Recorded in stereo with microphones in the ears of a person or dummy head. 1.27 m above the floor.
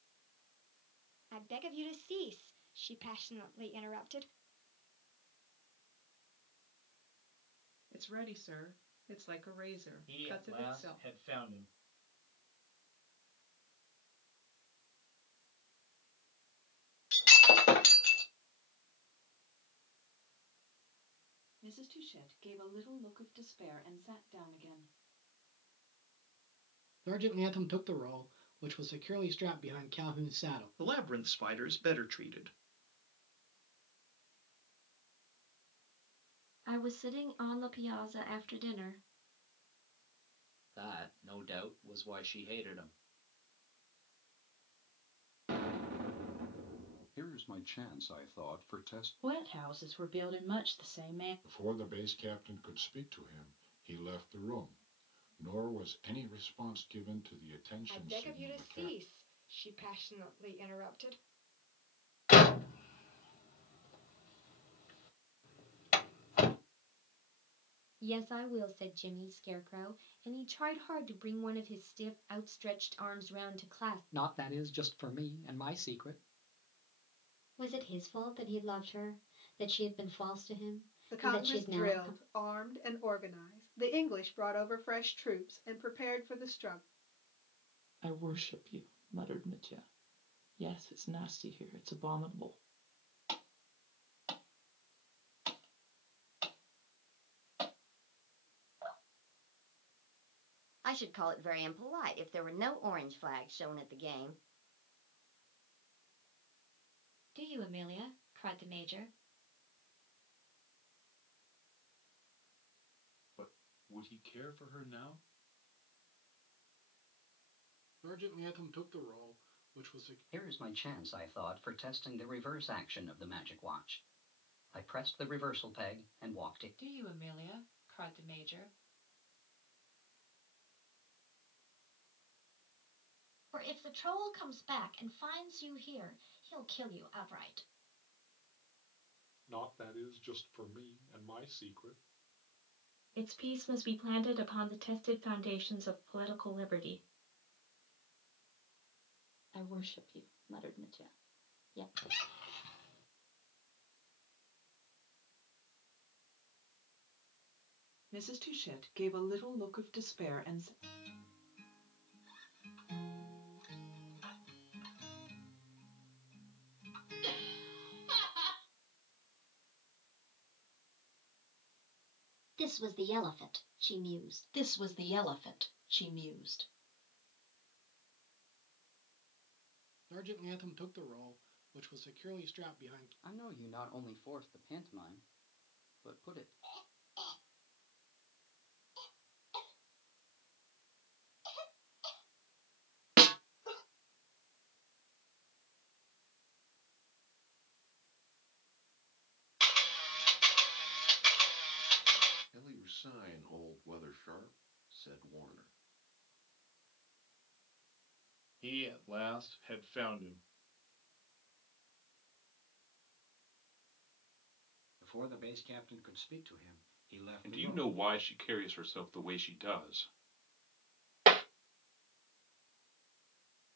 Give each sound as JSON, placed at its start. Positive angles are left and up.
{"t": 1.3, "sound": "a woman speaking", "side_deg": -35, "distance_m": 0.5}
{"t": 7.9, "sound": "a woman speaking", "side_deg": -60, "distance_m": 0.8}
{"t": 10.1, "sound": "a man speaking", "side_deg": -75, "distance_m": 1.1}
{"t": 17.1, "sound": "breaking glass", "side_deg": 50, "distance_m": 0.9}
{"t": 21.6, "sound": "a woman speaking", "side_deg": -35, "distance_m": 1.3}
{"t": 27.1, "sound": "a man speaking", "side_deg": -55, "distance_m": 0.5}
{"t": 30.8, "sound": "a man speaking", "side_deg": -65, "distance_m": 0.7}
{"t": 36.7, "sound": "a woman speaking", "side_deg": -55, "distance_m": 0.8}
{"t": 40.8, "sound": "a man speaking", "side_deg": -15, "distance_m": 1.0}
{"t": 45.5, "sound": "an explosion", "side_deg": -45, "distance_m": 0.8}
{"t": 47.2, "sound": "a man speaking", "side_deg": 25, "distance_m": 0.6}
{"t": 49.2, "sound": "a woman speaking", "side_deg": -30, "distance_m": 0.8}
{"t": 51.4, "sound": "a man speaking", "side_deg": -25, "distance_m": 2.0}
{"t": 57.9, "sound": "a woman speaking", "side_deg": -45, "distance_m": 1.3}
{"t": 62.3, "sound": "a door slam", "side_deg": 50, "distance_m": 0.9}
{"t": 68.0, "sound": "a woman speaking", "side_deg": -15, "distance_m": 0.7}
{"t": 74.1, "sound": "a man speaking", "side_deg": 15, "distance_m": 0.7}
{"t": 77.6, "sound": "a woman speaking", "side_deg": 30, "distance_m": 1.8}
{"t": 81.1, "sound": "a woman speaking", "side_deg": 20, "distance_m": 0.9}
{"t": 88.0, "sound": "a woman speaking", "side_deg": -30, "distance_m": 0.5}
{"t": 93.3, "sound": "an alarm", "side_deg": -15, "distance_m": 1.9}
{"t": 98.8, "sound": "dripping", "side_deg": -20, "distance_m": 1.5}
{"t": 100.8, "sound": "a woman speaking", "side_deg": -65, "distance_m": 0.6}
{"t": 107.3, "sound": "a woman speaking", "side_deg": -35, "distance_m": 0.7}
{"t": 113.4, "sound": "a man speaking", "side_deg": 30, "distance_m": 1.3}
{"t": 118.0, "sound": "a man speaking", "side_deg": -65, "distance_m": 1.0}
{"t": 120.3, "sound": "a man speaking", "side_deg": 0, "distance_m": 1.4}
{"t": 126.8, "sound": "a woman speaking", "side_deg": 15, "distance_m": 1.9}
{"t": 133.5, "sound": "a woman speaking", "side_deg": -20, "distance_m": 2.0}
{"t": 139.5, "sound": "a man speaking", "side_deg": 5, "distance_m": 1.3}
{"t": 143.2, "sound": "a woman speaking", "side_deg": -70, "distance_m": 1.2}
{"t": 149.5, "sound": "a woman speaking", "side_deg": 30, "distance_m": 1.0}
{"t": 151.9, "sound": "a squeak", "side_deg": 65, "distance_m": 0.8}
{"t": 158.1, "sound": "a woman speaking", "side_deg": -55, "distance_m": 1.1}
{"t": 160.8, "sound": "a guitar", "side_deg": 10, "distance_m": 1.9}
{"t": 167.2, "sound": "laughter", "side_deg": -20, "distance_m": 1.5}
{"t": 172.6, "sound": "a woman speaking", "side_deg": -30, "distance_m": 1.9}
{"t": 174.5, "sound": "a woman speaking", "side_deg": 30, "distance_m": 1.4}
{"t": 180.1, "sound": "a man speaking", "side_deg": -45, "distance_m": 0.6}
{"t": 183.2, "sound": "a man speaking", "side_deg": 25, "distance_m": 0.8}
{"t": 186.6, "sound": "a cough", "side_deg": 30, "distance_m": 1.8}
{"t": 193.2, "sound": "a snare drum", "side_deg": -50, "distance_m": 0.6}
{"t": 199.6, "sound": "a camera shutter", "side_deg": -5, "distance_m": 1.5}
{"t": 202.5, "sound": "a man speaking", "side_deg": -50, "distance_m": 0.9}
{"t": 208.6, "sound": "a man speaking", "side_deg": -5, "distance_m": 1.0}
{"t": 215.0, "sound": "a man speaking", "side_deg": -60, "distance_m": 0.8}
{"t": 217.4, "sound": "a man speaking", "side_deg": -10, "distance_m": 1.3}
{"t": 221.3, "sound": "tapping", "side_deg": -35, "distance_m": 0.7}